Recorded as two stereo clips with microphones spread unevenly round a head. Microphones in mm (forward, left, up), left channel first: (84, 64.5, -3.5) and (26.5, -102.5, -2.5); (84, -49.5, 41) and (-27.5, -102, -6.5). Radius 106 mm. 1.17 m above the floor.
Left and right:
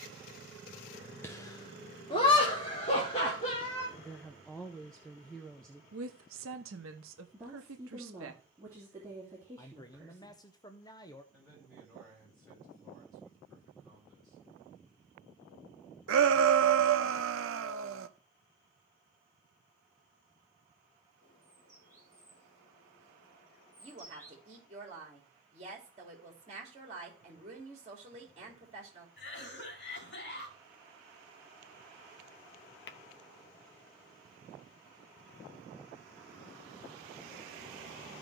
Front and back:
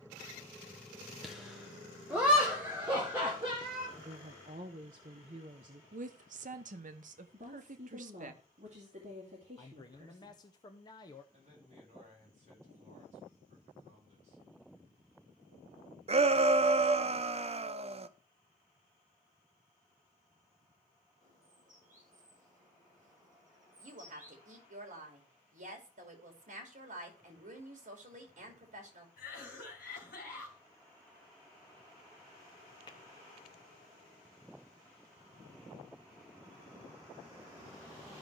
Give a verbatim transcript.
There have always been heroes with sentiments of perfect respect. Which is the deification. I'm bringing the message from New York. And then Theodora had said to Florence with perfect calmness. Uh! You will have to eat your lie. Yes, though it will smash your life and ruin you socially and professional.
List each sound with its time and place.
1.2 s laughter: 145° left, 0.7 m; by 3.9 s 130° left, 2 m
4.0 s a woman speaking: 160° left, 0.5 m
5.9 s a woman speaking: 145° right, 0.9 m
7.3 s a woman speaking: 170° left, 2.5 m
9.6 s a man speaking: 95° left, 0.6 m
11.3 s a man speaking: 160° left, 5.5 m
16.1 s a shout: 125° right, 0.8 m
21.2 s a bird: 150° left, 6 m
23.8 s a woman speaking: 170° right, 2.5 m
29.2 s a cough: 50° left, 2 m
32.9 s tapping: 70° left, 0.6 m